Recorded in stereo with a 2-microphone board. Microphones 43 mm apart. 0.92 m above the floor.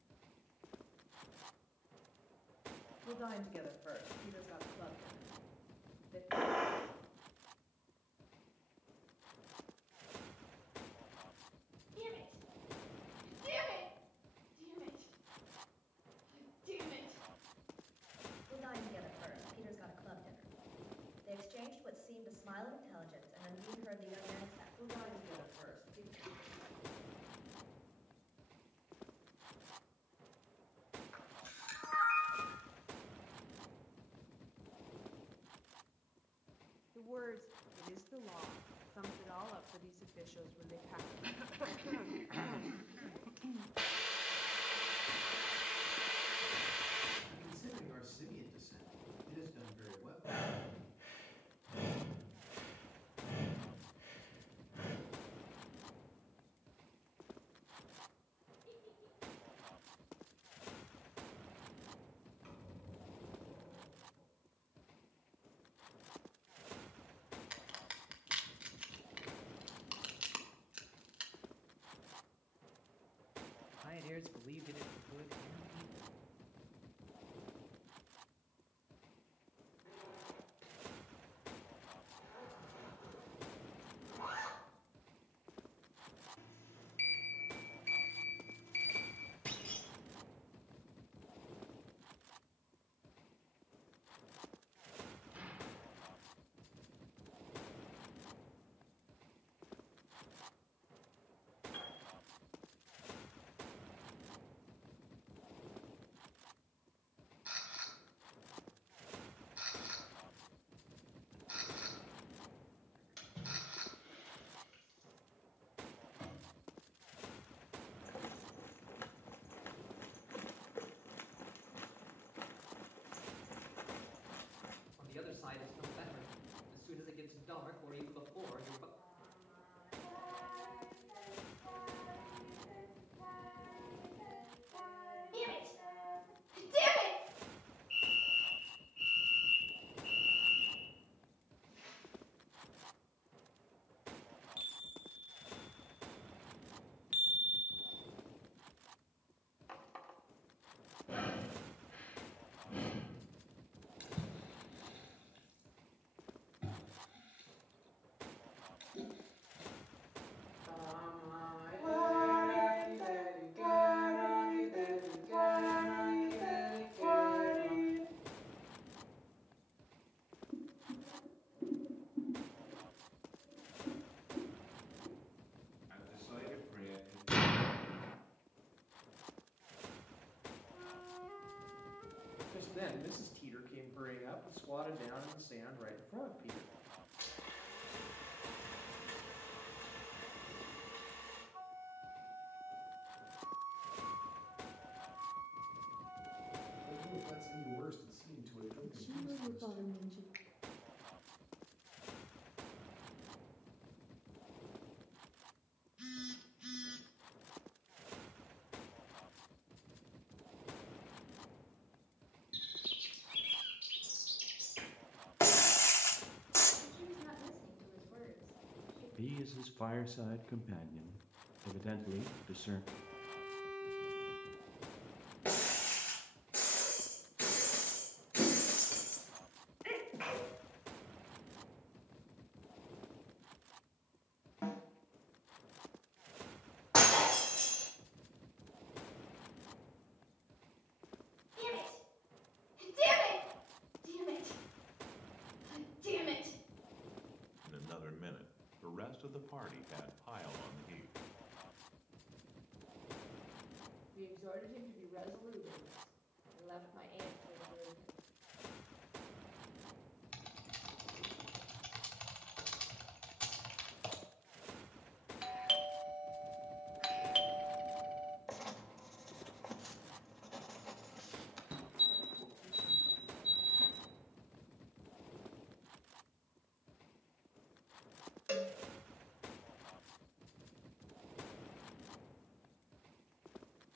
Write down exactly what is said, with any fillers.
We'll dine together first. Peter's got a club. Damn it! Damn it! Damn it! Damn it! We'll dine together first. Peter's got a club dinner. They exchanged what seemed a smile of intelligence, and Undine heard the young man say, "We'll dine together first." The words, "It is the law," sums it all up for these officials when they packed up. Considering our simian descent, it has done very well. Pioneers believed in it for good and evil. The other side is no better. As soon as it gets dark, or even before, you're... Bu- Damn it! Damn it! At the sight of Greg, just then, Missus Teeter came hurrying up and squatted down in the sand right in front of Peter. I don't know if that's any worse than sitting to a drunken taste test. She was not listening to his words. She... He is his fireside companion, evidently discerned. In another minute, the rest of the party had piled on the heap. We exhorted him to be resolute in this, and left my aunt to observe him.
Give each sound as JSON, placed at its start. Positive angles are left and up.
{"t": 3.0, "sound": "a woman speaking", "side_deg": 35, "distance_m": 1.7}
{"t": 6.3, "sound": "a gunshot", "side_deg": 0, "distance_m": 2.5}
{"t": 12.0, "sound": "a shout", "side_deg": -30, "distance_m": 2.5}
{"t": 18.5, "sound": "a woman speaking", "side_deg": -10, "distance_m": 2.5}
{"t": 24.8, "sound": "a woman speaking", "side_deg": -5, "distance_m": 3.0}
{"t": 26.1, "sound": "a splash", "side_deg": -10, "distance_m": 1.7}
{"t": 31.1, "sound": "a camera shutter", "side_deg": 35, "distance_m": 3.5}
{"t": 37.0, "sound": "a woman speaking", "side_deg": 5, "distance_m": 0.8}
{"t": 41.1, "sound": "throat clearing", "side_deg": -30, "distance_m": 0.6}
{"t": 43.8, "sound": "a hiss", "side_deg": 0, "distance_m": 3.0}
{"t": 47.3, "sound": "a man speaking", "side_deg": 10, "distance_m": 5.0}
{"t": 50.2, "sound": "breathing", "side_deg": 70, "distance_m": 3.0}
{"t": 58.6, "sound": "a giggle", "side_deg": 40, "distance_m": 3.5}
{"t": 62.4, "sound": "a squeak", "side_deg": 0, "distance_m": 5.5}
{"t": 67.5, "sound": "a crack", "side_deg": -25, "distance_m": 0.9}
{"t": 73.8, "sound": "a man speaking", "side_deg": -35, "distance_m": 0.8}
{"t": 79.8, "sound": "a zipper", "side_deg": 65, "distance_m": 3.5}
{"t": 86.4, "sound": "a sliding door", "side_deg": 65, "distance_m": 0.8}
{"t": 89.5, "sound": "a clunk", "side_deg": 30, "distance_m": 0.9}
{"t": 95.3, "sound": "an explosion", "side_deg": -35, "distance_m": 0.8}
{"t": 101.7, "sound": "a piano", "side_deg": 40, "distance_m": 4.0}
{"t": 107.5, "sound": "a camera shutter", "side_deg": -30, "distance_m": 4.0}
{"t": 113.2, "sound": "a splash", "side_deg": 5, "distance_m": 4.5}
{"t": 118.0, "sound": "a rattle", "side_deg": 60, "distance_m": 0.5}
{"t": 125.0, "sound": "a man speaking", "side_deg": 35, "distance_m": 3.0}
{"t": 129.0, "sound": "singing", "side_deg": 30, "distance_m": 1.9}
{"t": 135.3, "sound": "a shout", "side_deg": 30, "distance_m": 2.0}
{"t": 137.9, "sound": "a fire alarm", "side_deg": 5, "distance_m": 1.9}
{"t": 141.7, "sound": "a whoosh", "side_deg": 0, "distance_m": 5.0}
{"t": 144.6, "sound": "a chime", "side_deg": -25, "distance_m": 1.0}
{"t": 149.7, "sound": "a running tap", "side_deg": 25, "distance_m": 1.5}
{"t": 151.1, "sound": "breathing", "side_deg": 35, "distance_m": 0.6}
{"t": 154.0, "sound": "a splash", "side_deg": -25, "distance_m": 5.5}
{"t": 160.7, "sound": "singing", "side_deg": 0, "distance_m": 2.0}
{"t": 170.5, "sound": "boiling", "side_deg": 35, "distance_m": 1.8}
{"t": 175.9, "sound": "a man speaking", "side_deg": 20, "distance_m": 5.5}
{"t": 177.3, "sound": "an explosion", "side_deg": 20, "distance_m": 1.0}
{"t": 180.7, "sound": "a flute", "side_deg": 10, "distance_m": 0.8}
{"t": 182.5, "sound": "a man speaking", "side_deg": 45, "distance_m": 1.6}
{"t": 187.2, "sound": "a blender", "side_deg": 60, "distance_m": 4.0}
{"t": 191.5, "sound": "a flute", "side_deg": -85, "distance_m": 0.5}
{"t": 196.8, "sound": "a man speaking", "side_deg": -15, "distance_m": 4.0}
{"t": 198.8, "sound": "a woman speaking", "side_deg": 5, "distance_m": 0.9}
{"t": 200.3, "sound": "a finger snap", "side_deg": -60, "distance_m": 0.9}
{"t": 206.0, "sound": "a phone buzzing", "side_deg": -20, "distance_m": 1.6}
{"t": 212.5, "sound": "a bird", "side_deg": -35, "distance_m": 2.0}
{"t": 215.4, "sound": "breaking glass", "side_deg": 75, "distance_m": 0.8}
{"t": 216.8, "sound": "a woman speaking", "side_deg": 20, "distance_m": 5.5}
{"t": 219.2, "sound": "a man speaking", "side_deg": 25, "distance_m": 0.6}
{"t": 222.9, "sound": "a violin", "side_deg": -25, "distance_m": 0.6}
{"t": 225.4, "sound": "breaking glass", "side_deg": 40, "distance_m": 3.5}
{"t": 228.4, "sound": "a snare drum", "side_deg": 20, "distance_m": 3.0}
{"t": 229.8, "sound": "a sneeze", "side_deg": -20, "distance_m": 1.8}
{"t": 234.6, "sound": "a snare drum", "side_deg": 85, "distance_m": 1.2}
{"t": 236.9, "sound": "breaking glass", "side_deg": 20, "distance_m": 2.0}
{"t": 241.6, "sound": "a shout", "side_deg": 25, "distance_m": 5.0}
{"t": 247.6, "sound": "a man speaking", "side_deg": -15, "distance_m": 1.0}
{"t": 254.2, "sound": "a woman speaking", "side_deg": -30, "distance_m": 1.5}
{"t": 260.3, "sound": "typing on a keyboard", "side_deg": 30, "distance_m": 1.3}
{"t": 265.4, "sound": "a doorbell", "side_deg": -20, "distance_m": 0.8}
{"t": 268.5, "sound": "writing", "side_deg": 0, "distance_m": 1.0}
{"t": 271.7, "sound": "a fire alarm", "side_deg": -25, "distance_m": 1.4}
{"t": 278.5, "sound": "a cowbell", "side_deg": -50, "distance_m": 1.6}